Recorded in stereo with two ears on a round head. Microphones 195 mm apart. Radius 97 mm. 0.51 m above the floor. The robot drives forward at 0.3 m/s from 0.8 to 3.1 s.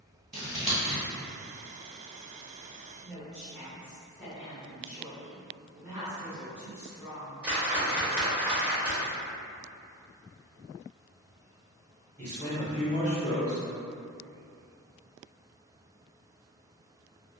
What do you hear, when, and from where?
0.3 s scissors: 20° right (ahead or behind), 1.6 m
3.0 s a woman speaking: 5° right (ahead or behind), 1.4 m
7.4 s a whoosh: 5° right (ahead or behind), 0.8 m
12.2 s a man speaking: 25° right (ahead or behind), 1.3 m